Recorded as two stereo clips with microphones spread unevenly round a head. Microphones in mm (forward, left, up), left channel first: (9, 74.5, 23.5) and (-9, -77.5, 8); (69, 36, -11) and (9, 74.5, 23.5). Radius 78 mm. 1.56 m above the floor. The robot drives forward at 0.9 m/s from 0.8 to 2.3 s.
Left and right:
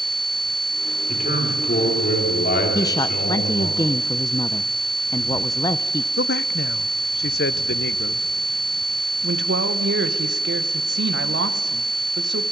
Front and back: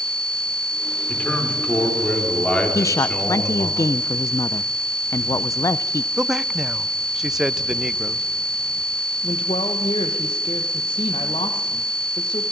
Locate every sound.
1.1 s a man speaking: 40° left, 5.5 m; by 3.8 s 50° left, 4.5 m
2.8 s a man speaking: 35° left, 0.6 m
6.2 s a man speaking: 80° left, 0.7 m
9.2 s a man speaking: 75° right, 1.7 m